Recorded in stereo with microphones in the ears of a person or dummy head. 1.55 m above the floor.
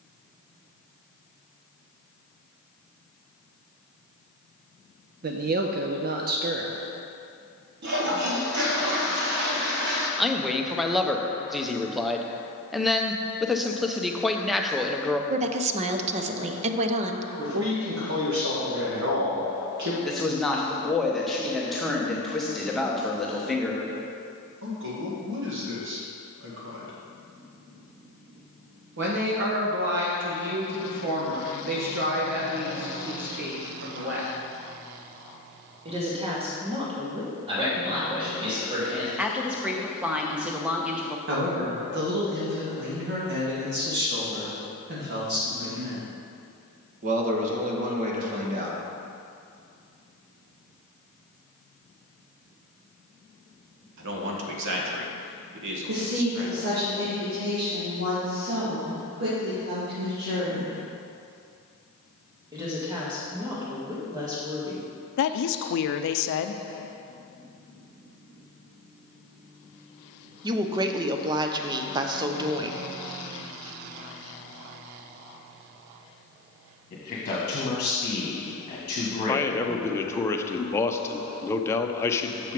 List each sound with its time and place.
5.2 s a man speaking: 45° right (ahead or behind), 0.5 m
7.8 s a toilet flushing: 60° right (ahead or behind), 1.3 m
10.2 s a man speaking: centre (ahead or behind), 0.6 m
15.3 s a woman speaking: 40° right (ahead or behind), 0.7 m
17.4 s a man speaking: 60° right (ahead or behind), 2.0 m
20.1 s a man speaking: 5° left (ahead or behind), 1.0 m
24.6 s a man speaking: 75° right (ahead or behind), 1.8 m
29.0 s a man speaking: 55° right (ahead or behind), 1.7 m
35.9 s a woman speaking: 30° right (ahead or behind), 1.2 m
37.5 s a man speaking: 30° right (ahead or behind), 3 m
39.2 s a woman speaking: 5° right (ahead or behind), 0.9 m
41.3 s a man speaking: 55° right (ahead or behind), 1.9 m
47.0 s a man speaking: 45° right (ahead or behind), 1.3 m
54.0 s a man speaking: 70° right (ahead or behind), 1.4 m
55.9 s a woman speaking: 65° right (ahead or behind), 2.5 m
62.5 s a woman speaking: 20° right (ahead or behind), 1.9 m
65.2 s a woman speaking: 65° left (ahead or behind), 0.5 m
70.4 s a woman speaking: 25° right (ahead or behind), 0.6 m
76.9 s a man speaking: 40° left (ahead or behind), 1.6 m
79.3 s a man speaking: 15° left (ahead or behind), 0.6 m